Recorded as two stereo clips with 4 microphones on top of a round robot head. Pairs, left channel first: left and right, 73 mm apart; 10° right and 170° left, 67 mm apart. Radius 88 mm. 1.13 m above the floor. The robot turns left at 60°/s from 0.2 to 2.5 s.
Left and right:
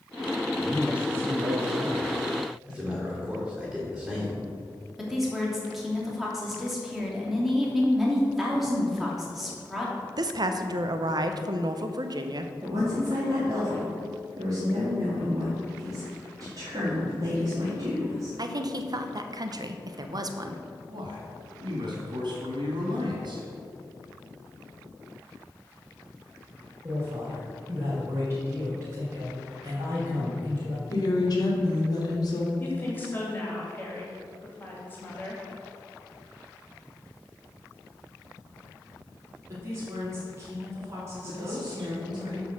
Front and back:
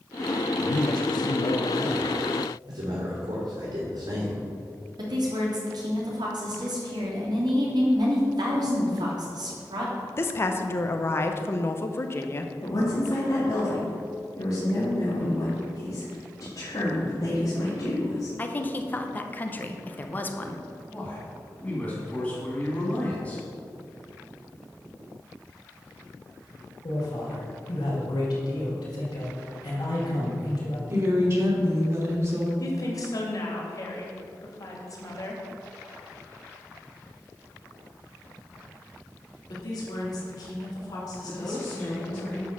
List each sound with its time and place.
0.6 s a man speaking: 10° left, 0.6 m; by 2.1 s 85° right, 0.6 m
2.7 s a man speaking: straight behind, 3.5 m
5.0 s a woman speaking: 175° right, 3 m
10.2 s a woman speaking: 60° right, 0.7 m
12.6 s a woman speaking: 50° right, 2.5 m
18.4 s a woman speaking: 70° right, 0.9 m
20.9 s a man speaking: 75° right, 3 m
26.8 s a man speaking: 30° right, 4 m
30.9 s a woman speaking: 125° left, 3 m
32.6 s a woman speaking: 25° left, 2.5 m
39.5 s a woman speaking: 35° right, 3.5 m
41.2 s a woman speaking: 65° right, 2.5 m